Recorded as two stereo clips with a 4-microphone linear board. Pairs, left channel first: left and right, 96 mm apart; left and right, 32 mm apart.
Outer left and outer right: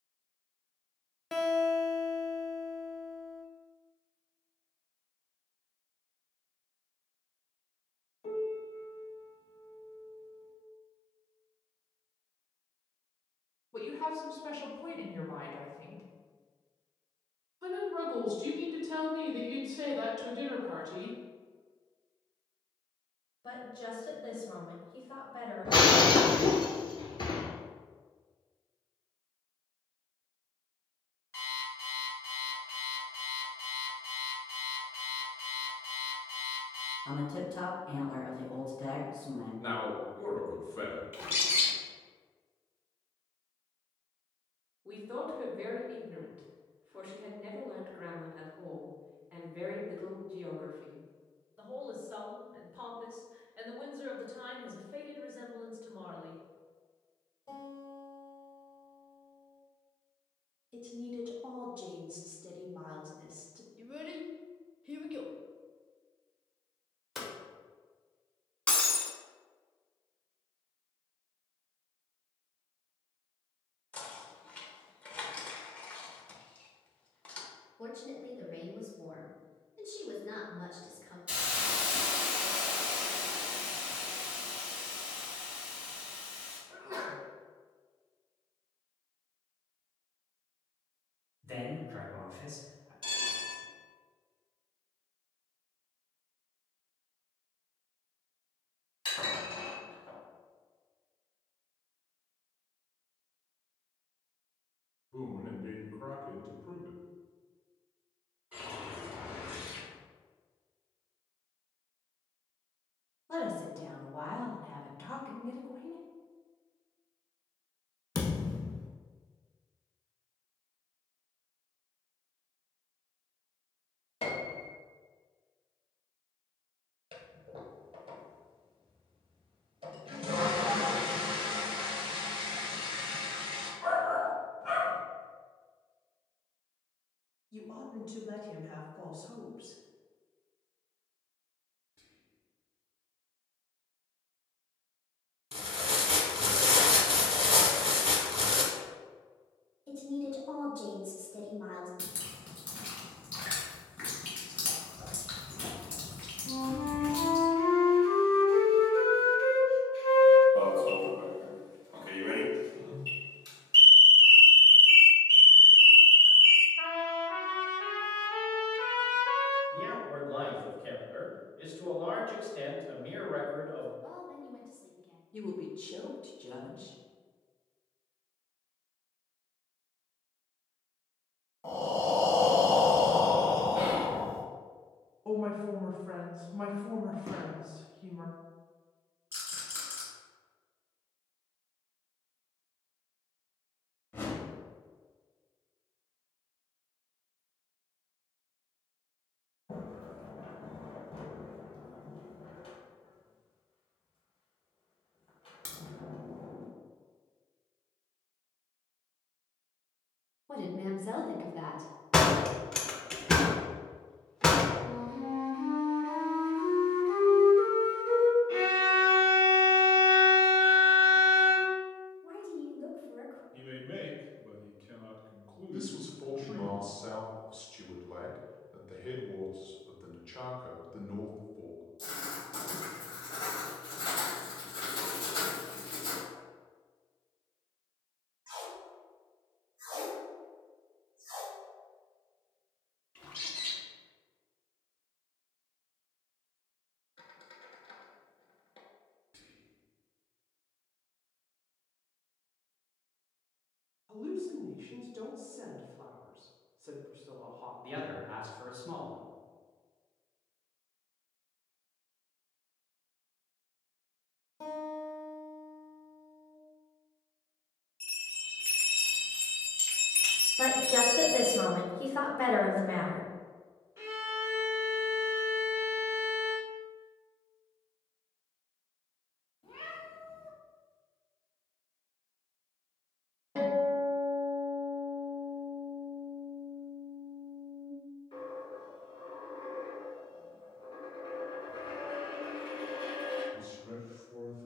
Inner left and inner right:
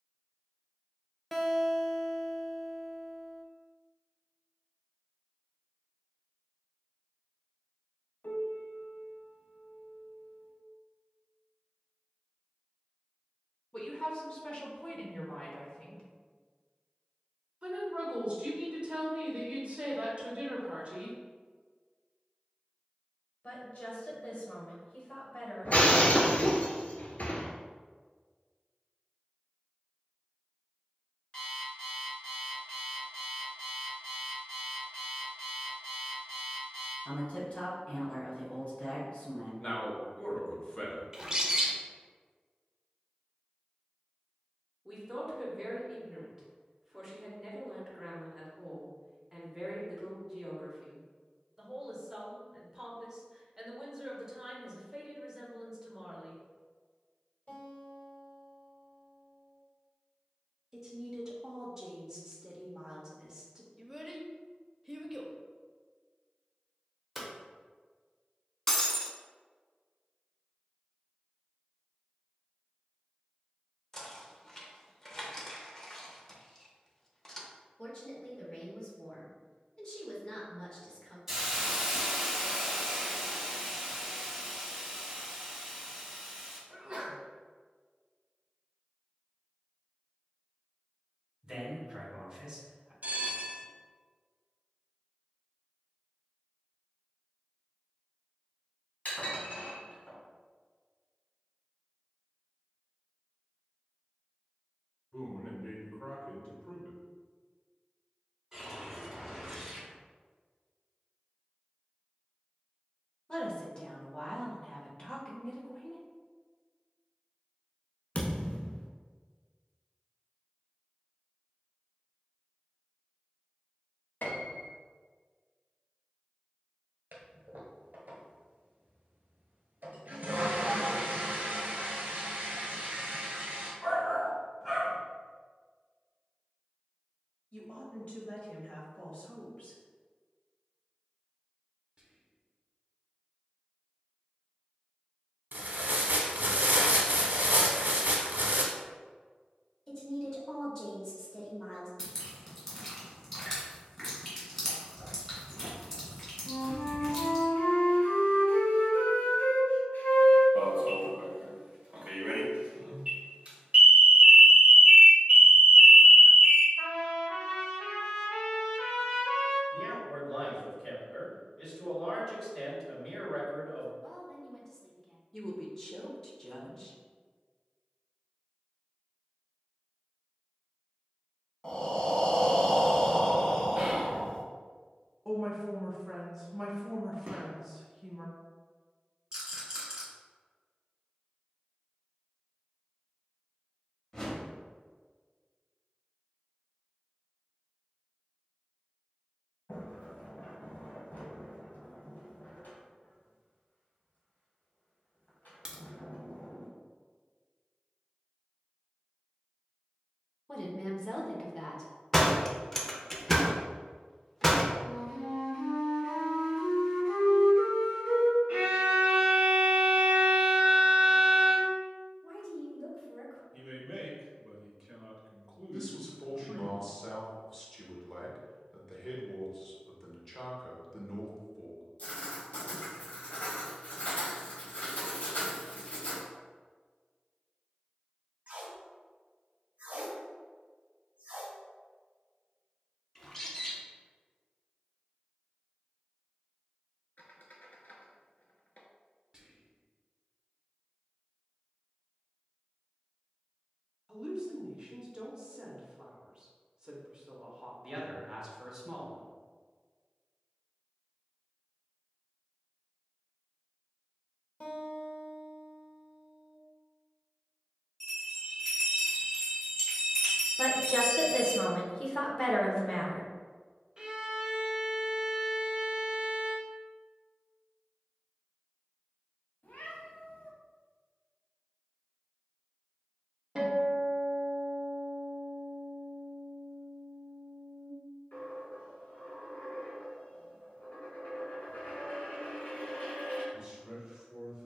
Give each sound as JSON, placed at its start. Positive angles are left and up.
{"t": 1.3, "sound": "a guitar", "side_deg": 0, "distance_m": 0.5}
{"t": 8.2, "sound": "a piano", "side_deg": 85, "distance_m": 0.7}
{"t": 13.7, "sound": "a woman speaking", "side_deg": 30, "distance_m": 0.9}
{"t": 17.6, "sound": "a woman speaking", "side_deg": -40, "distance_m": 1.3}
{"t": 23.4, "sound": "a woman speaking", "side_deg": 55, "distance_m": 1.4}
{"t": 25.6, "sound": "breaking glass", "side_deg": 55, "distance_m": 0.8}
{"t": 31.3, "sound": "an alarm clock", "side_deg": 25, "distance_m": 1.9}
{"t": 37.0, "sound": "a man speaking", "side_deg": 40, "distance_m": 1.3}
{"t": 39.6, "sound": "a man speaking", "side_deg": 35, "distance_m": 1.0}
{"t": 41.1, "sound": "a bird", "side_deg": -20, "distance_m": 0.7}
{"t": 44.9, "sound": "a woman speaking", "side_deg": -15, "distance_m": 1.1}
{"t": 51.6, "sound": "a woman speaking", "side_deg": -20, "distance_m": 1.2}
{"t": 57.5, "sound": "a guitar", "side_deg": 40, "distance_m": 1.7}
{"t": 60.7, "sound": "a woman speaking", "side_deg": -15, "distance_m": 0.8}
{"t": 63.8, "sound": "a child speaking", "side_deg": -10, "distance_m": 0.7}
{"t": 67.2, "sound": "hammering", "side_deg": 0, "distance_m": 1.1}
{"t": 68.7, "sound": "breaking glass", "side_deg": 10, "distance_m": 0.6}
{"t": 73.9, "sound": "knocking", "side_deg": 15, "distance_m": 0.7}
{"t": 77.8, "sound": "a woman speaking", "side_deg": 25, "distance_m": 1.3}
{"t": 81.3, "sound": "a hiss", "side_deg": -15, "distance_m": 1.1}
{"t": 86.7, "sound": "a sneeze", "side_deg": -35, "distance_m": 1.2}
{"t": 91.4, "sound": "a man speaking", "side_deg": -30, "distance_m": 1.4}
{"t": 93.0, "sound": "a bell", "side_deg": -55, "distance_m": 0.6}
{"t": 99.0, "sound": "dishes clattering", "side_deg": 55, "distance_m": 2.0}
{"t": 105.1, "sound": "a man speaking", "side_deg": 45, "distance_m": 1.3}
{"t": 108.5, "sound": "a whoosh", "side_deg": -15, "distance_m": 1.9}
{"t": 113.3, "sound": "a woman speaking", "side_deg": 30, "distance_m": 1.2}
{"t": 118.2, "sound": "a thud", "side_deg": 45, "distance_m": 0.9}
{"t": 124.2, "sound": "a piano", "side_deg": 80, "distance_m": 0.7}
{"t": 127.1, "sound": "a toilet flushing", "side_deg": -70, "distance_m": 1.1}
{"t": 133.8, "sound": "a shout", "side_deg": 0, "distance_m": 1.2}
{"t": 137.5, "sound": "a woman speaking", "side_deg": 45, "distance_m": 1.5}
{"t": 142.0, "sound": "whispering", "side_deg": -30, "distance_m": 0.9}
{"t": 145.5, "sound": "tearing paper", "side_deg": -85, "distance_m": 0.8}
{"t": 149.9, "sound": "a woman speaking", "side_deg": 20, "distance_m": 1.0}
{"t": 152.0, "sound": "dripping", "side_deg": 15, "distance_m": 1.9}
{"t": 156.5, "sound": "a flute", "side_deg": 75, "distance_m": 0.7}
{"t": 160.6, "sound": "an alarm", "side_deg": -40, "distance_m": 1.8}
{"t": 166.8, "sound": "a trumpet", "side_deg": 20, "distance_m": 0.8}
{"t": 169.7, "sound": "a man speaking", "side_deg": 15, "distance_m": 1.9}
{"t": 174.0, "sound": "a woman speaking", "side_deg": 5, "distance_m": 1.8}
{"t": 175.3, "sound": "a woman speaking", "side_deg": 15, "distance_m": 0.9}
{"t": 181.6, "sound": "breathing", "side_deg": 30, "distance_m": 0.6}
{"t": 183.8, "sound": "whispering", "side_deg": -20, "distance_m": 1.0}
{"t": 185.2, "sound": "a woman speaking", "side_deg": -10, "distance_m": 1.0}
{"t": 187.3, "sound": "a gunshot", "side_deg": -35, "distance_m": 1.1}
{"t": 189.3, "sound": "a rattle", "side_deg": -20, "distance_m": 1.8}
{"t": 194.1, "sound": "a whoosh", "side_deg": 20, "distance_m": 0.9}
{"t": 199.7, "sound": "a sliding door", "side_deg": 75, "distance_m": 1.3}
{"t": 205.7, "sound": "a crack", "side_deg": -25, "distance_m": 0.8}
{"t": 210.5, "sound": "a woman speaking", "side_deg": 20, "distance_m": 0.8}
{"t": 212.1, "sound": "a door slam", "side_deg": 5, "distance_m": 0.5}
{"t": 214.8, "sound": "a flute", "side_deg": 20, "distance_m": 1.7}
{"t": 218.5, "sound": "a violin", "side_deg": -50, "distance_m": 1.6}
{"t": 222.2, "sound": "a woman speaking", "side_deg": 20, "distance_m": 1.0}
{"t": 223.5, "sound": "a man speaking", "side_deg": -15, "distance_m": 1.2}
{"t": 225.7, "sound": "a man speaking", "side_deg": 10, "distance_m": 0.9}
{"t": 232.0, "sound": "writing", "side_deg": 55, "distance_m": 1.2}
{"t": 238.5, "sound": "tape being pulled", "side_deg": -50, "distance_m": 0.9}
{"t": 243.2, "sound": "a bird", "side_deg": 15, "distance_m": 1.1}
{"t": 247.2, "sound": "a squeak", "side_deg": 70, "distance_m": 0.7}
{"t": 249.3, "sound": "whispering", "side_deg": -25, "distance_m": 0.8}
{"t": 254.1, "sound": "a woman speaking", "side_deg": -30, "distance_m": 0.9}
{"t": 257.8, "sound": "a man speaking", "side_deg": -20, "distance_m": 0.9}
{"t": 264.6, "sound": "a guitar", "side_deg": 40, "distance_m": 0.8}
{"t": 268.0, "sound": "a bell", "side_deg": 10, "distance_m": 1.5}
{"t": 270.6, "sound": "a woman speaking", "side_deg": 20, "distance_m": 0.8}
{"t": 274.0, "sound": "a violin", "side_deg": -25, "distance_m": 0.5}
{"t": 279.6, "sound": "a cat meowing", "side_deg": 70, "distance_m": 0.7}
{"t": 283.6, "sound": "a guitar", "side_deg": -25, "distance_m": 1.0}
{"t": 288.3, "sound": "a dropped coin", "side_deg": 60, "distance_m": 1.5}
{"t": 293.5, "sound": "a man speaking", "side_deg": -25, "distance_m": 1.4}